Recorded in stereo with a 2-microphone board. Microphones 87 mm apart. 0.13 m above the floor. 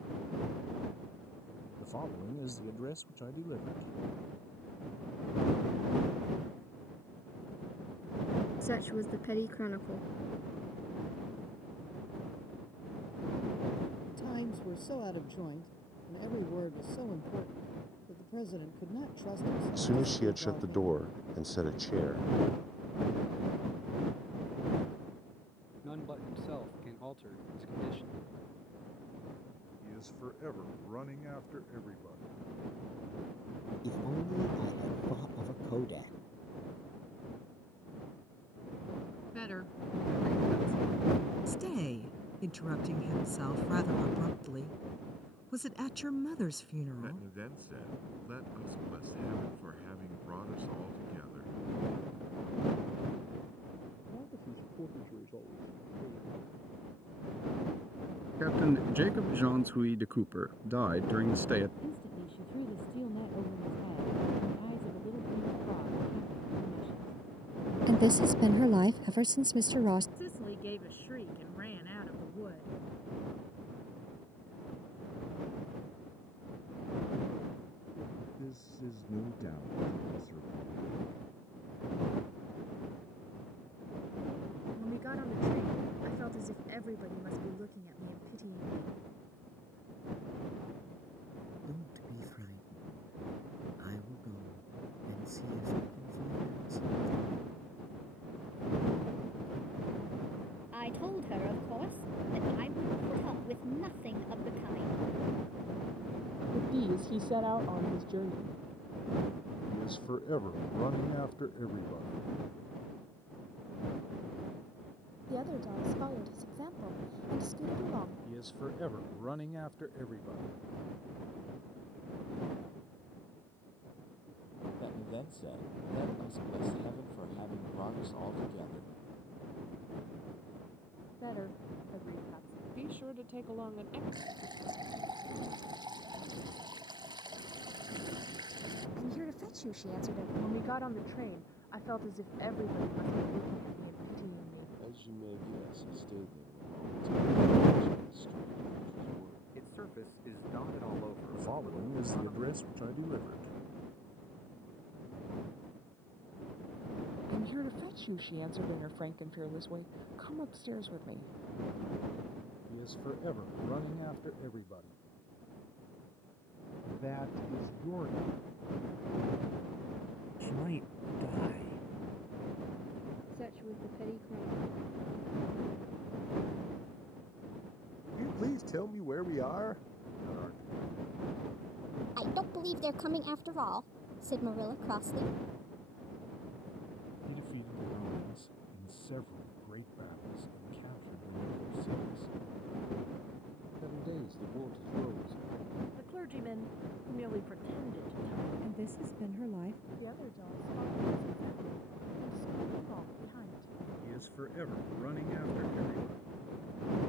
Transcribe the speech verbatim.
The following is the address which I delivered. Such was the petty chronicle. Times were so out of joint, and every word was so important, that the president could not trust himself. As soon as she had shut the door and set a chair, none but himself can alter his condition. He is forever running after everybody. If only I had thought of a Kodak. Better. Stay, interrupting himself rather abruptly. Was it at your mother's funeral? Patton then said, "Let us bless heaven for having brought us all together." Captain Jacob Jean Huey de Cooper died during the stay at... Instantly she threw the steel net over his head, and the eyes of a little green frog. And this has been her life ever since Mister Ross... Cicely gave a shriek and ran out of the wood. This is no doubt When we got on the train, I felt as if everybody must be looking at me and pitying me. Don't be frightened. I will go and see if I can find something. I told her, of course, that I would put up with nothing of the kind. With these, he set out on his journey. He is forever running after everybody. The other dogs followed his example and scooted along. He is forever running after everybody. Patton then said, "Let us bless heaven for having brought us all together." Better, agreed Patsy. Be sure to take along an extra. I'm here to fetch you, she answered it. When we got on the train, I felt as if everybody must be looking at me and pitying me. As you may guess, I stayed there a long time. Its surface is dotted all over. The following is the address which I delivered. I'm here to fetch you, she answered in her frank and fearless way. Come upstairs with me. He is forever running after everybody. That is your name. She might die. Such was the petty chronicle. Will you please tell me where we are? I don't believe they're coming after all, said Marilla crossly. He defeated the Romans in several great battles and captured the local cities. Seven days the waters rose. The clergyman who merely pretended to die. And this has been her life. The other dogs followed his example and scooted along behind. He is forever running after everyone.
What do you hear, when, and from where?
1.8 s a man speaking: 35° left (ahead or behind)
8.6 s a woman speaking: 30° left (ahead or behind)
14.1 s a man speaking: 60° left (ahead or behind)
19.7 s a man speaking: centre (ahead or behind)
25.8 s a man speaking: 5° left (ahead or behind)
29.8 s a man speaking: 5° left (ahead or behind)
33.8 s a man speaking: 50° left (ahead or behind)
39.3 s a woman speaking: 15° left (ahead or behind)
41.5 s a woman speaking: centre (ahead or behind)
47.0 s a man speaking: 20° right (ahead or behind)
54.1 s a man speaking: 40° left (ahead or behind)
58.4 s a man speaking: 25° right (ahead or behind)
61.8 s a woman speaking: 80° left
67.9 s a woman speaking: 55° right (ahead or behind)
70.2 s a woman speaking: 25° left (ahead or behind)
78.2 s a man speaking: 45° left (ahead or behind)
84.8 s a woman speaking: 30° right (ahead or behind)
91.7 s a man speaking: 40° right (ahead or behind)
100.7 s a woman speaking: 20° right (ahead or behind)
106.5 s a woman speaking: 65° right (ahead or behind)
109.7 s a man speaking: 75° left (ahead or behind)
115.3 s a woman speaking: 50° right (ahead or behind)
118.2 s a man speaking: 5° left (ahead or behind)
124.8 s a man speaking: 70° left (ahead or behind)
131.2 s a woman speaking: 50° left (ahead or behind)
132.8 s a woman speaking: 20° right (ahead or behind)
134.1 s a running tap: 60° right (ahead or behind)
139.0 s a woman speaking: 5° right (ahead or behind)
140.4 s a woman speaking: 40° left (ahead or behind)
144.8 s a man speaking: 70° right (ahead or behind)
149.6 s a man speaking: 30° left (ahead or behind)
151.3 s a man speaking: 75° right (ahead or behind)
157.3 s a woman speaking: 55° right (ahead or behind)
162.7 s a man speaking: 75° left (ahead or behind)
166.8 s a man speaking: 35° left (ahead or behind)
170.4 s a man speaking: 25° left (ahead or behind)
173.3 s a woman speaking: 15° right (ahead or behind)
178.1 s a man speaking: 45° left (ahead or behind)
182.2 s a woman speaking: 40° right (ahead or behind)
187.3 s a man speaking: 85° left
193.8 s a man speaking: 70° right (ahead or behind)
196.0 s a woman speaking: 15° right (ahead or behind)
198.6 s a woman speaking: 25° right (ahead or behind)
200.0 s a woman speaking: 45° left (ahead or behind)
204.0 s a man speaking: 25° left (ahead or behind)